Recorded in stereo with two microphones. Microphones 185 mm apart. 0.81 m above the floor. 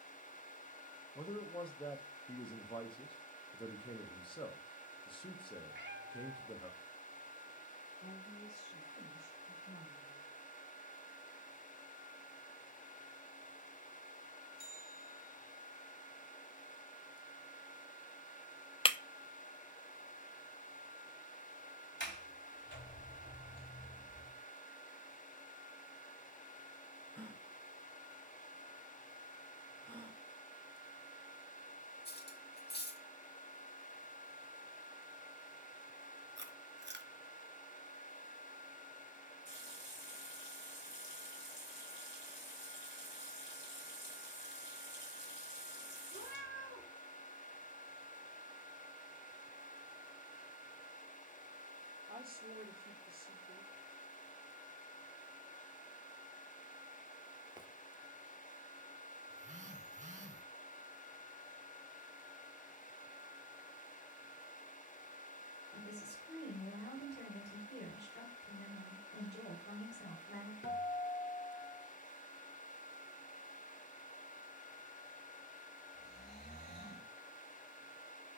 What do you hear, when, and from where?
1.1 s a man speaking: 25° left (ahead or behind), 1.4 m
5.7 s a cat meowing: 80° right, 2 m
8.0 s a woman speaking: 75° left (ahead or behind), 3.5 m
14.6 s a bell: 50° left (ahead or behind), 3 m
18.9 s breaking glass: 30° left (ahead or behind), 0.5 m
22.0 s a sliding door: 80° left, 2.5 m
27.1 s a gasp: 10° left (ahead or behind), 1.8 m
32.0 s cutlery clinking: 60° left (ahead or behind), 1.2 m
36.4 s chewing: 70° right (ahead or behind), 1.0 m
39.5 s a running tap: 75° left (ahead or behind), 2.5 m
46.1 s a cat meowing: 80° left, 5 m
52.1 s a woman speaking: 50° right (ahead or behind), 1.6 m
57.6 s footsteps: 25° right (ahead or behind), 1.1 m
59.3 s a phone buzzing: 40° right (ahead or behind), 1.1 m
65.7 s a woman speaking: 65° left (ahead or behind), 3.5 m
70.6 s a guitar: 65° left (ahead or behind), 1.4 m
75.9 s snoring: 80° left, 6 m